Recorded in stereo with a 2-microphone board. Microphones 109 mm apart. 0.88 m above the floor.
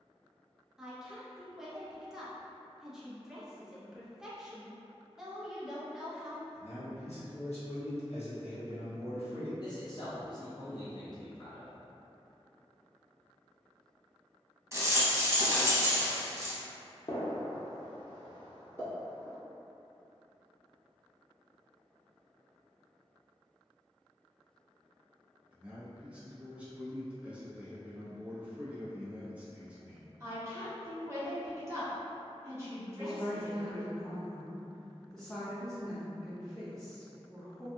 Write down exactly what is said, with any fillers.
I can't think where they picked up. And she dresses in perfection. Oh, you don't know how. Now repeat some words for me as if they had been on board a frigate. This itself is the only thing to be proud of. Now repeat some words for me as if they had been on board a frigate of the United States Navy. I can't think where they picked up. And she His right dresses in. hand upon the side of his neck and face were whole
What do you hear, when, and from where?
0.8 s a woman speaking: 5° right (ahead or behind), 0.6 m
6.5 s a man speaking: 70° left (ahead or behind), 1.1 m
9.6 s a man speaking: 40° left (ahead or behind), 0.6 m
14.7 s a rattle: 25° right (ahead or behind), 0.7 m
17.1 s a gunshot: 50° left (ahead or behind), 0.7 m
18.8 s a pop: 20° left (ahead or behind), 1.4 m
25.5 s a man speaking: 10° right (ahead or behind), 0.6 m
30.2 s a woman speaking: 25° right (ahead or behind), 1.0 m
33.0 s a woman speaking: 5° left (ahead or behind), 0.5 m